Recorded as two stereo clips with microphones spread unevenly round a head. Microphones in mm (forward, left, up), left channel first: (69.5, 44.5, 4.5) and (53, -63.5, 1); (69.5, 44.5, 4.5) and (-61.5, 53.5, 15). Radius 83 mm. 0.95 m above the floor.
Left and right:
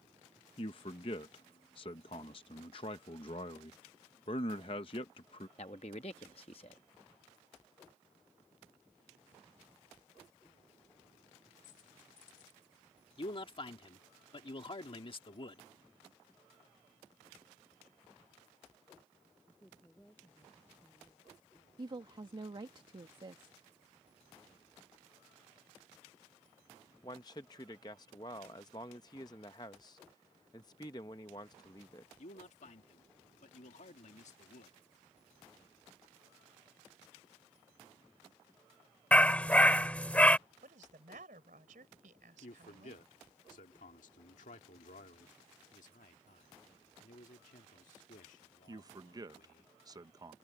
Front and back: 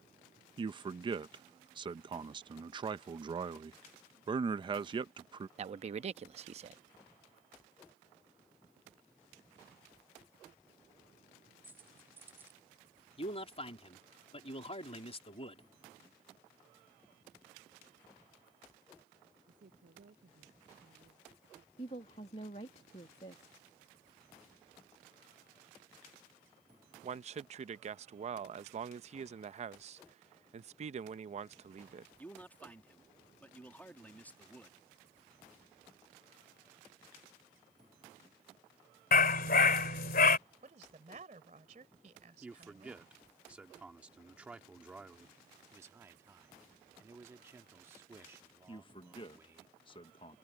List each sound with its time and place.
0.6 s a man speaking: 125° left
5.6 s a man speaking: 135° left
11.6 s keys jangling: 105° left
13.2 s a man speaking: 40° left
19.5 s a woman speaking: 165° left
21.8 s a woman speaking: 55° right
27.0 s a man speaking: 145° left
32.2 s a man speaking: 75° left
39.1 s a dog barking: 5° left
40.6 s a woman speaking: 130° right
42.4 s a man speaking: 95° left
45.7 s a man speaking: 105° left
48.7 s a man speaking: 50° right